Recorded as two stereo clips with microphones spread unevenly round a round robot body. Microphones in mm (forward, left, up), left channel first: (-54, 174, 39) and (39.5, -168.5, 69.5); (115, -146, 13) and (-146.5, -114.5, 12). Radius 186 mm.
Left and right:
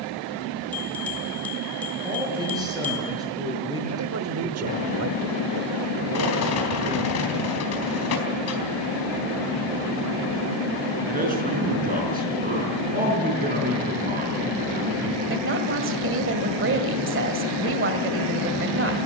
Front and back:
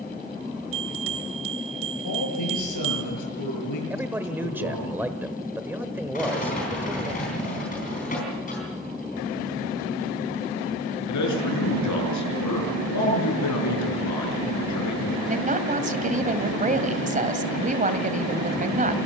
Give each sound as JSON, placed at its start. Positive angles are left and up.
{"t": 0.7, "sound": "a bell", "azimuth_deg": -175, "distance_m": 2.0}
{"t": 2.0, "sound": "a man speaking", "azimuth_deg": 5, "distance_m": 7.5}
{"t": 3.9, "sound": "a man speaking", "azimuth_deg": -105, "distance_m": 1.1}
{"t": 6.1, "sound": "a rattle", "azimuth_deg": 60, "distance_m": 4.0}
{"t": 11.1, "sound": "a man speaking", "azimuth_deg": -10, "distance_m": 5.5}
{"t": 15.3, "sound": "a woman speaking", "azimuth_deg": -130, "distance_m": 2.5}